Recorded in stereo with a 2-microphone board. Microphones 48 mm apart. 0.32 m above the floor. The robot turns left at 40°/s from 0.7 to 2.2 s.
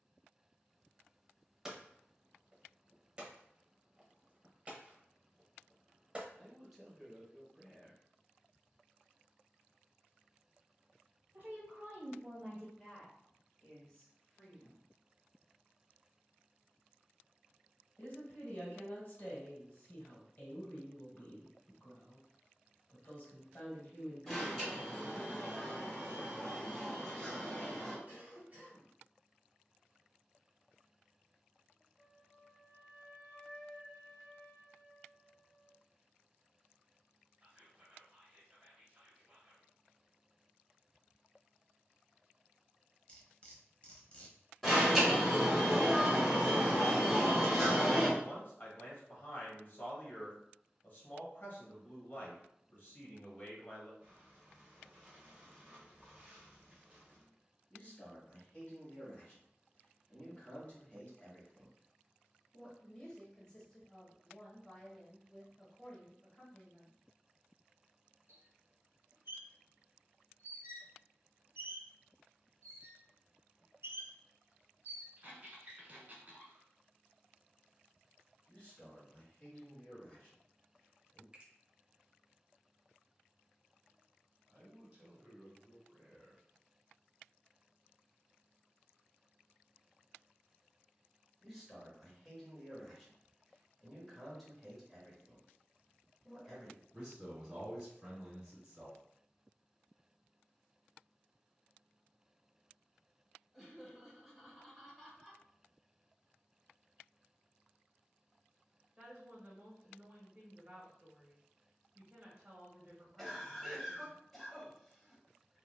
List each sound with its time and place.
1.6 s hammering: 15° right (ahead or behind), 0.8 m; by 6.2 s 30° right (ahead or behind), 0.8 m
6.3 s a man speaking: 5° right (ahead or behind), 0.8 m
11.3 s a woman speaking: 40° right (ahead or behind), 1.4 m
12.8 s a woman speaking: 20° left (ahead or behind), 1.0 m
18.0 s a woman speaking: 40° left (ahead or behind), 1.6 m
24.3 s an alarm: 5° left (ahead or behind), 1.6 m
28.1 s a cough: 35° right (ahead or behind), 1.7 m
32.0 s a flute: 5° left (ahead or behind), 1.3 m
37.4 s whispering: 30° right (ahead or behind), 1.4 m
43.1 s cutlery clinking: 25° left (ahead or behind), 0.9 m
44.6 s an alarm: 5° left (ahead or behind), 1.5 m
48.2 s a man speaking: 45° left (ahead or behind), 1.6 m
54.0 s breathing: 25° right (ahead or behind), 1.6 m
57.7 s a man speaking: 30° left (ahead or behind), 1.4 m
62.8 s a woman speaking: 15° left (ahead or behind), 1.0 m
68.3 s a squeak: 65° right (ahead or behind), 0.5 m
75.2 s a squeak: 35° right (ahead or behind), 1.2 m
78.5 s a man speaking: 25° left (ahead or behind), 1.9 m
81.3 s a finger snap: 25° right (ahead or behind), 0.9 m
84.5 s a man speaking: 35° right (ahead or behind), 1.7 m
91.4 s a man speaking: centre (ahead or behind), 1.2 m
96.9 s a man speaking: 20° right (ahead or behind), 1.9 m
103.5 s laughter: 5° right (ahead or behind), 1.2 m
109.0 s a woman speaking: 20° right (ahead or behind), 1.0 m
113.2 s a cough: 5° left (ahead or behind), 1.2 m